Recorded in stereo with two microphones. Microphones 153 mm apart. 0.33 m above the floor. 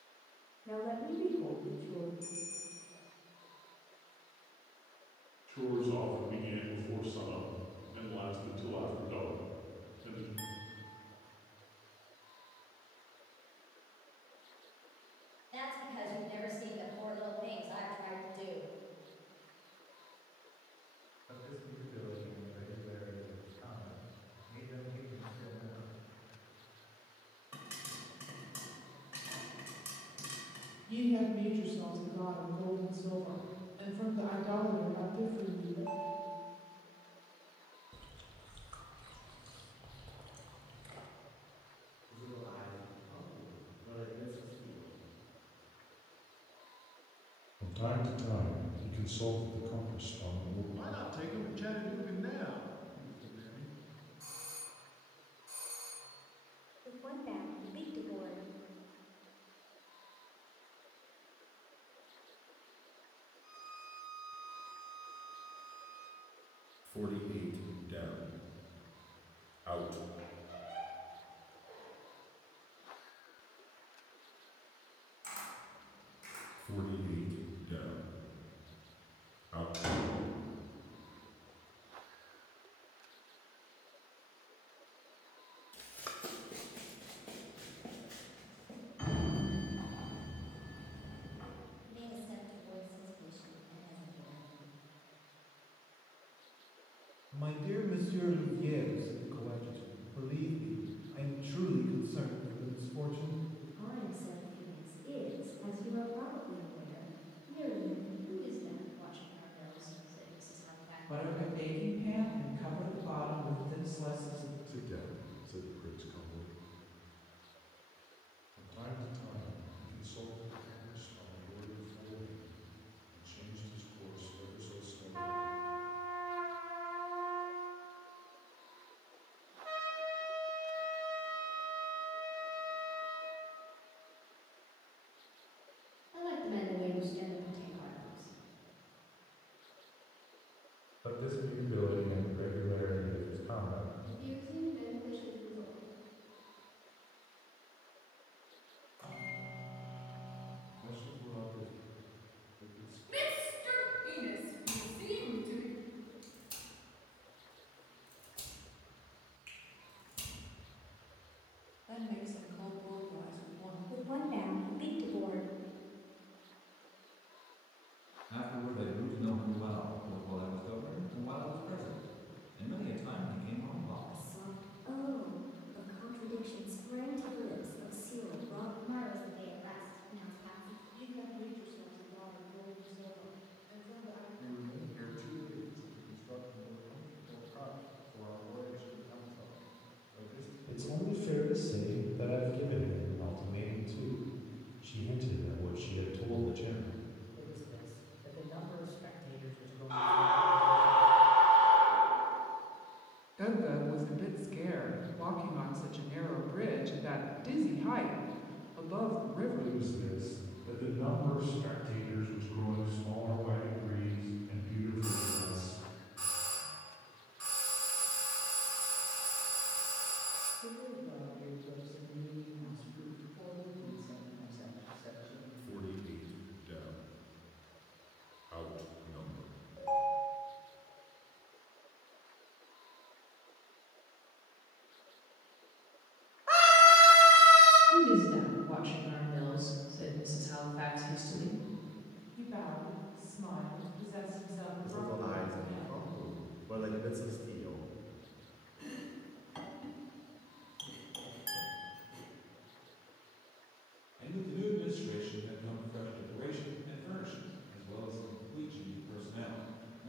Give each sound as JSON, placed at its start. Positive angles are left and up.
{"t": 0.7, "sound": "a woman speaking", "side_deg": 15, "distance_m": 1.2}
{"t": 2.2, "sound": "a bell", "side_deg": 40, "distance_m": 0.8}
{"t": 5.5, "sound": "a man speaking", "side_deg": -50, "distance_m": 1.8}
{"t": 10.4, "sound": "a clink", "side_deg": 10, "distance_m": 0.6}
{"t": 15.5, "sound": "a woman speaking", "side_deg": -45, "distance_m": 2.0}
{"t": 21.3, "sound": "a man speaking", "side_deg": 15, "distance_m": 2.0}
{"t": 27.5, "sound": "a pop", "side_deg": -15, "distance_m": 1.3}
{"t": 30.9, "sound": "a woman speaking", "side_deg": -40, "distance_m": 1.4}
{"t": 35.8, "sound": "a ringtone", "side_deg": -5, "distance_m": 1.5}
{"t": 37.9, "sound": "chewing", "side_deg": -30, "distance_m": 0.6}
{"t": 42.1, "sound": "a man speaking", "side_deg": 15, "distance_m": 2.0}
{"t": 47.6, "sound": "a man speaking", "side_deg": 35, "distance_m": 1.2}
{"t": 50.7, "sound": "a man speaking", "side_deg": -5, "distance_m": 1.5}
{"t": 54.2, "sound": "a doorbell", "side_deg": -20, "distance_m": 1.4}
{"t": 56.9, "sound": "a woman speaking", "side_deg": 10, "distance_m": 1.0}
{"t": 63.4, "sound": "a violin", "side_deg": -25, "distance_m": 2.0}
{"t": 66.8, "sound": "a man speaking", "side_deg": -15, "distance_m": 1.1}
{"t": 70.2, "sound": "a squeak", "side_deg": -20, "distance_m": 2.0}
{"t": 75.2, "sound": "a camera shutter", "side_deg": -70, "distance_m": 2.0}
{"t": 76.6, "sound": "a man speaking", "side_deg": 20, "distance_m": 1.5}
{"t": 79.7, "sound": "a door slam", "side_deg": -5, "distance_m": 0.9}
{"t": 85.7, "sound": "running footsteps", "side_deg": 10, "distance_m": 0.6}
{"t": 89.0, "sound": "a sliding door", "side_deg": 10, "distance_m": 1.2}
{"t": 91.9, "sound": "a woman speaking", "side_deg": -35, "distance_m": 2.0}
{"t": 97.3, "sound": "a man speaking", "side_deg": -10, "distance_m": 1.3}
{"t": 103.8, "sound": "a woman speaking", "side_deg": -15, "distance_m": 1.4}
{"t": 108.3, "sound": "a woman speaking", "side_deg": -45, "distance_m": 1.2}
{"t": 111.1, "sound": "a woman speaking", "side_deg": 20, "distance_m": 2.5}
{"t": 114.7, "sound": "a man speaking", "side_deg": 10, "distance_m": 0.9}
{"t": 118.6, "sound": "a man speaking", "side_deg": -30, "distance_m": 1.4}
{"t": 125.1, "sound": "a trumpet", "side_deg": -20, "distance_m": 1.0}
{"t": 129.6, "sound": "a trumpet", "side_deg": -25, "distance_m": 1.4}
{"t": 136.1, "sound": "a woman speaking", "side_deg": -35, "distance_m": 2.0}
{"t": 141.0, "sound": "a man speaking", "side_deg": 35, "distance_m": 1.3}
{"t": 144.0, "sound": "a woman speaking", "side_deg": -35, "distance_m": 2.0}
{"t": 149.0, "sound": "a microwave", "side_deg": -10, "distance_m": 0.9}
{"t": 150.7, "sound": "a man speaking", "side_deg": -20, "distance_m": 2.0}
{"t": 153.1, "sound": "a shout", "side_deg": -60, "distance_m": 1.8}
{"t": 154.7, "sound": "scissors", "side_deg": -35, "distance_m": 1.6}
{"t": 159.5, "sound": "a finger snap", "side_deg": -15, "distance_m": 2.0}
{"t": 161.9, "sound": "a woman speaking", "side_deg": 20, "distance_m": 1.5}
{"t": 163.9, "sound": "a woman speaking", "side_deg": -55, "distance_m": 1.5}
{"t": 168.3, "sound": "a man speaking", "side_deg": 40, "distance_m": 1.7}
{"t": 174.1, "sound": "a woman speaking", "side_deg": 20, "distance_m": 1.0}
{"t": 178.8, "sound": "a woman speaking", "side_deg": -40, "distance_m": 1.2}
{"t": 180.9, "sound": "a woman speaking", "side_deg": 30, "distance_m": 1.0}
{"t": 184.4, "sound": "a man speaking", "side_deg": 15, "distance_m": 1.2}
{"t": 190.7, "sound": "a man speaking", "side_deg": 35, "distance_m": 1.1}
{"t": 197.4, "sound": "a man speaking", "side_deg": 20, "distance_m": 1.1}
{"t": 199.9, "sound": "a scream", "side_deg": -55, "distance_m": 2.0}
{"t": 203.4, "sound": "a woman speaking", "side_deg": -5, "distance_m": 0.9}
{"t": 209.6, "sound": "a man speaking", "side_deg": 5, "distance_m": 1.9}
{"t": 215.0, "sound": "a doorbell", "side_deg": 5, "distance_m": 1.8}
{"t": 220.6, "sound": "a woman speaking", "side_deg": 5, "distance_m": 2.5}
{"t": 225.6, "sound": "a man speaking", "side_deg": 5, "distance_m": 0.8}
{"t": 229.8, "sound": "a ringtone", "side_deg": -20, "distance_m": 1.5}
{"t": 236.5, "sound": "a scream", "side_deg": -15, "distance_m": 1.0}
{"t": 237.9, "sound": "a woman speaking", "side_deg": -10, "distance_m": 1.7}
{"t": 242.4, "sound": "a woman speaking", "side_deg": 20, "distance_m": 1.3}
{"t": 244.8, "sound": "a man speaking", "side_deg": -20, "distance_m": 0.9}
{"t": 248.8, "sound": "chopping", "side_deg": 0, "distance_m": 1.1}
{"t": 251.5, "sound": "a clink", "side_deg": -25, "distance_m": 0.6}
{"t": 254.2, "sound": "a man speaking", "side_deg": 35, "distance_m": 1.7}